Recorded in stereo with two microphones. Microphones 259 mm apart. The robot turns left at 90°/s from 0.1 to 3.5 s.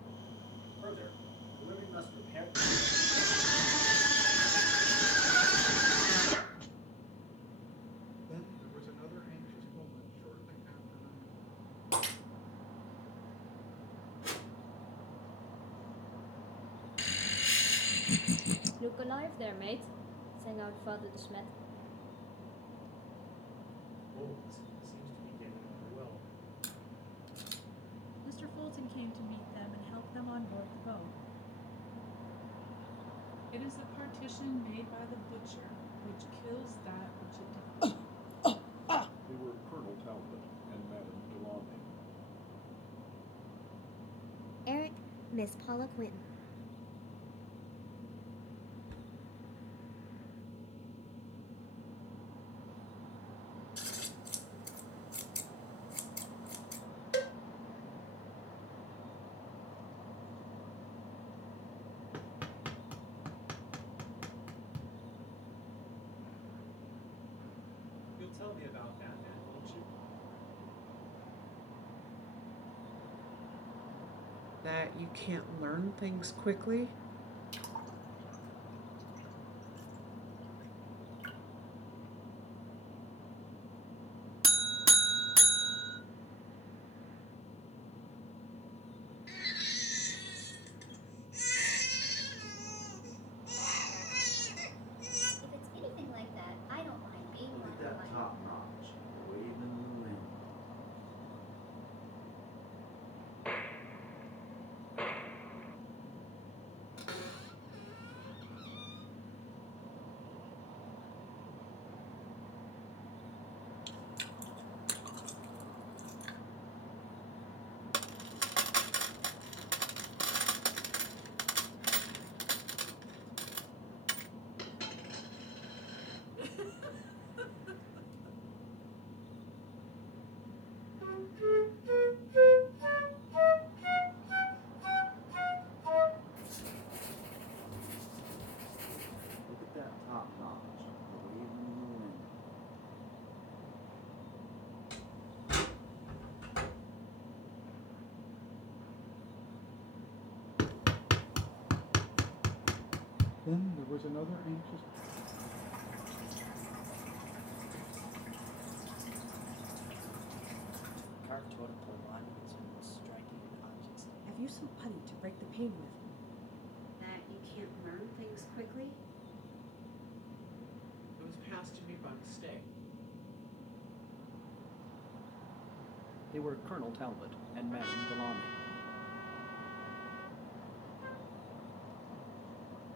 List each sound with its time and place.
0.8 s a man speaking: 5° right, 5.5 m; by 2.5 s 155° right, 5.5 m
2.5 s a scream: 100° right, 1.7 m; by 6.7 s 175° left, 1.7 m
8.3 s a man speaking: 5° left (ahead or behind), 3.5 m
11.9 s breaking glass: 80° left, 8 m
14.2 s a whoosh: 50° left (ahead or behind), 2.5 m
17.0 s laughter: 50° left (ahead or behind), 0.6 m
18.8 s a woman speaking: 20° right (ahead or behind), 1.3 m
24.1 s a man speaking: 15° right (ahead or behind), 4 m
26.6 s a camera shutter: 65° right (ahead or behind), 1.9 m
28.2 s a woman speaking: 55° left (ahead or behind), 0.9 m
33.5 s a woman speaking: 25° left (ahead or behind), 2.5 m
37.8 s a shout: 20° left (ahead or behind), 0.5 m
39.3 s a man speaking: centre (ahead or behind), 1.6 m
44.7 s a woman speaking: 35° left (ahead or behind), 0.6 m
48.9 s a cupboard door: 65° right (ahead or behind), 1.8 m
53.8 s scissors: 60° left (ahead or behind), 1.2 m
57.1 s a cowbell: 40° left (ahead or behind), 1.0 m
62.1 s hammering: 5° right (ahead or behind), 1.9 m
68.2 s a man speaking: 40° left (ahead or behind), 3.5 m
74.6 s a woman speaking: 45° right (ahead or behind), 1.0 m
77.5 s a splash: 65° right (ahead or behind), 2 m
84.4 s a buzzer: 55° right (ahead or behind), 0.8 m
89.3 s a baby crying: 40° left (ahead or behind), 1.6 m
95.4 s a woman speaking: 55° right (ahead or behind), 5 m
97.5 s a man speaking: 55° left (ahead or behind), 7.5 m
103.5 s a gunshot: 5° left (ahead or behind), 0.9 m
107.0 s a cupboard door: 75° left (ahead or behind), 1.9 m
113.9 s chewing: 40° right (ahead or behind), 1.4 m
117.9 s a dropped coin: 50° right (ahead or behind), 0.6 m
124.6 s a dropped coin: 55° left (ahead or behind), 7 m
126.4 s a giggle: 80° right, 1.4 m
131.0 s a flute: 75° right (ahead or behind), 1.6 m
136.4 s writing: 40° left (ahead or behind), 5.5 m
139.5 s a man speaking: 50° right (ahead or behind), 4.5 m
144.9 s a door slam: 45° left (ahead or behind), 8 m
150.6 s hammering: 70° left (ahead or behind), 1.0 m
153.4 s a man speaking: 20° left (ahead or behind), 0.7 m
154.9 s dripping: 5° right (ahead or behind), 3 m
161.2 s a man speaking: 25° left (ahead or behind), 1.7 m
164.3 s a woman speaking: 50° right (ahead or behind), 1.2 m
167.0 s a woman speaking: 75° right (ahead or behind), 4 m
171.2 s a woman speaking: 70° right (ahead or behind), 3 m
176.3 s a man speaking: 5° right (ahead or behind), 1.1 m
177.7 s a trumpet: 55° left (ahead or behind), 0.9 m
181.0 s a flute: 65° left (ahead or behind), 1.2 m